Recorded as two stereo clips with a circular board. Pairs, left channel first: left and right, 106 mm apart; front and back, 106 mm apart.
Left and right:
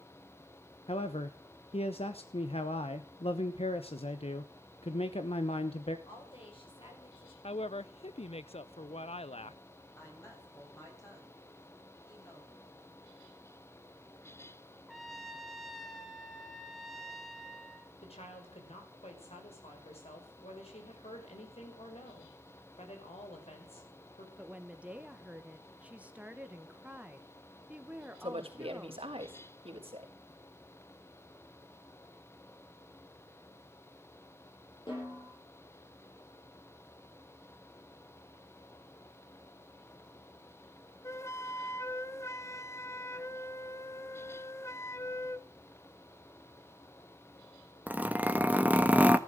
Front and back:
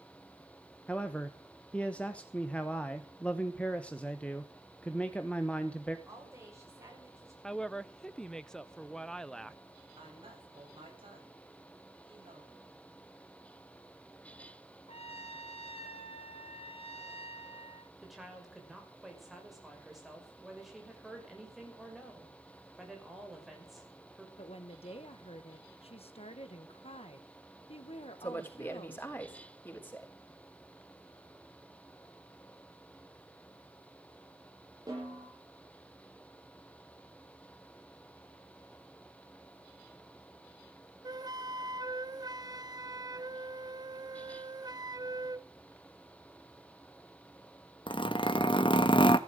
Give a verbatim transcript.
However, he is asking how I, loving Paris as I do, could make up my mind to bear. All day she sat in the kitchen. However, Hippie makes up for what I lack. I must hold my tongue. The child could not quite satisfy herself whether she had heard anything or no, but in all events. But when Medea heard it, she started and cried, "Beware all so much for the enemy's eyes," he would say.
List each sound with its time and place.
0.9 s a man speaking: 80° left, 1.1 m
6.1 s a woman speaking: 120° left, 7 m
7.4 s a woman speaking: 85° left, 0.7 m
10.0 s a woman speaking: 145° left, 8 m
14.9 s a trumpet: straight ahead, 1.7 m
18.0 s a woman speaking: 90° left, 5.5 m
24.4 s a woman speaking: 15° right, 1.5 m
28.2 s a woman speaking: 70° right, 3.5 m
34.9 s a snare drum: 130° left, 8 m
41.0 s a flute: 145° left, 0.6 m
47.9 s a zipper: 20° right, 1.1 m